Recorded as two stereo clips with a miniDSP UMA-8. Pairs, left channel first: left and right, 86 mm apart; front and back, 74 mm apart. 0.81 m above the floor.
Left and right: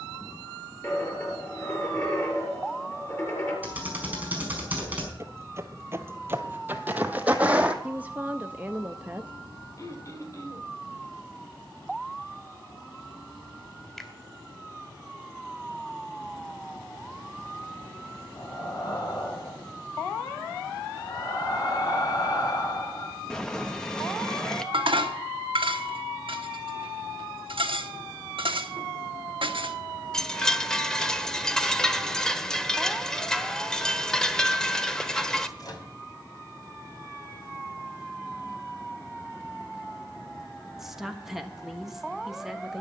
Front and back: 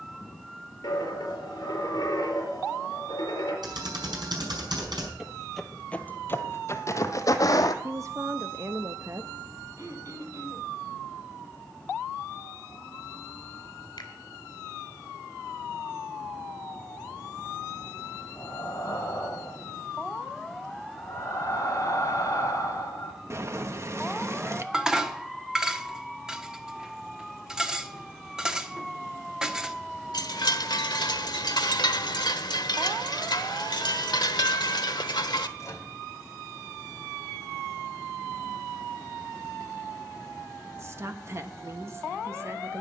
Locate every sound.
0.8 s a dropped coin: 30° left, 5 m
3.6 s typing on a keyboard: 160° right, 5 m
5.2 s footsteps: 105° right, 0.9 m; by 7.7 s 20° right, 1.6 m
7.8 s a woman speaking: 155° right, 0.7 m
9.8 s throat clearing: 140° left, 2.5 m
14.0 s a finger snap: 5° left, 2.5 m
18.4 s breathing: 45° left, 3 m
23.3 s boiling: 165° left, 1.0 m
24.7 s dishes clattering: 100° right, 1.0 m
30.1 s a chime: 5° left, 1.1 m
35.6 s a microwave: 50° left, 2.5 m
40.8 s a woman speaking: 175° right, 1.2 m